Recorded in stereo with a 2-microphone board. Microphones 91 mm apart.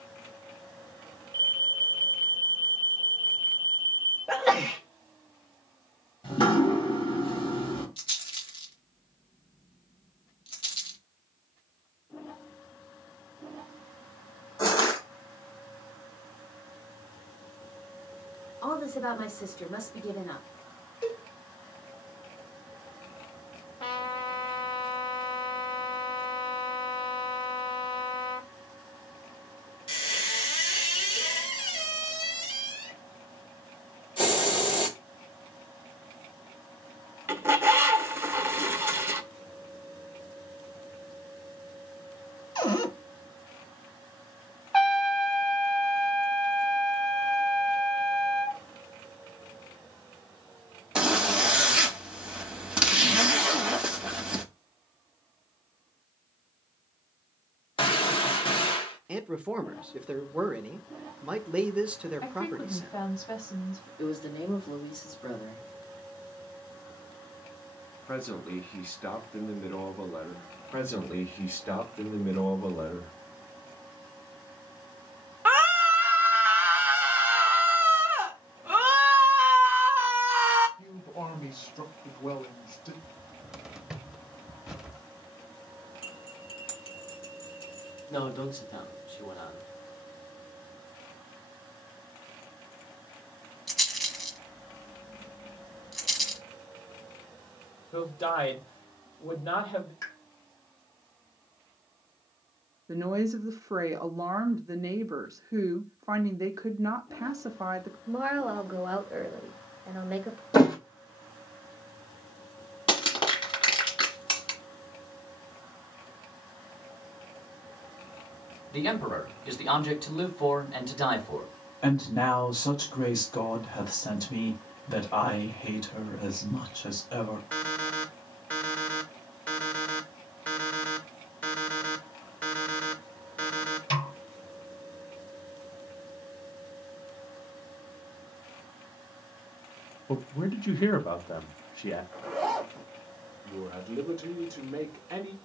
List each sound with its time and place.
1.3 s an alarm: 40° left (ahead or behind), 1.7 m
4.3 s a sneeze: centre (ahead or behind), 1.0 m
6.2 s dripping: 70° left (ahead or behind), 2.5 m
8.0 s a rattle: 70° left (ahead or behind), 1.0 m
14.6 s crushing: 50° left (ahead or behind), 2.5 m
18.6 s a woman speaking: 40° left (ahead or behind), 2.5 m
21.0 s a cowbell: 55° left (ahead or behind), 2 m
23.8 s a trumpet: 70° left (ahead or behind), 0.8 m
29.9 s a squeak: 80° left, 1.1 m
34.2 s a hiss: 65° left (ahead or behind), 2 m
37.3 s a bird: 25° right (ahead or behind), 0.6 m
42.5 s a cupboard door: 50° left (ahead or behind), 0.8 m
44.7 s a trumpet: 5° left (ahead or behind), 0.7 m
51.0 s a zipper: 10° right (ahead or behind), 1.1 m
57.8 s a gunshot: 70° left (ahead or behind), 0.7 m
59.1 s a man speaking: 15° right (ahead or behind), 0.6 m
62.2 s a woman speaking: 40° left (ahead or behind), 1.9 m
64.0 s a man speaking: 60° left (ahead or behind), 1.8 m
68.1 s a man speaking: 20° left (ahead or behind), 1.6 m
70.7 s a man speaking: 25° left (ahead or behind), 1.6 m
75.5 s a scream: 20° right (ahead or behind), 0.6 m
80.8 s a man speaking: 50° left (ahead or behind), 2 m
83.0 s a cupboard door: 5° right (ahead or behind), 0.7 m
86.0 s cutlery clinking: 75° left (ahead or behind), 1.6 m
88.1 s a man speaking: 50° left (ahead or behind), 2.5 m
93.7 s a rattle: centre (ahead or behind), 0.9 m
97.9 s a man speaking: 70° left (ahead or behind), 3 m
100.0 s a pop: 45° left (ahead or behind), 1.6 m
102.9 s a woman speaking: 40° right (ahead or behind), 0.7 m
108.1 s a woman speaking: 15° right (ahead or behind), 0.9 m
110.5 s a thud: 50° left (ahead or behind), 1.3 m
112.9 s crushing: 70° left (ahead or behind), 1.6 m
118.7 s a man speaking: 70° left (ahead or behind), 3 m
121.8 s a woman speaking: 45° left (ahead or behind), 1.9 m
127.5 s an alarm clock: 15° left (ahead or behind), 1.0 m
133.9 s a snare drum: 65° left (ahead or behind), 1.9 m
140.1 s a man speaking: 50° left (ahead or behind), 0.8 m
142.1 s a zipper: centre (ahead or behind), 1.4 m
143.4 s a man speaking: 30° right (ahead or behind), 0.9 m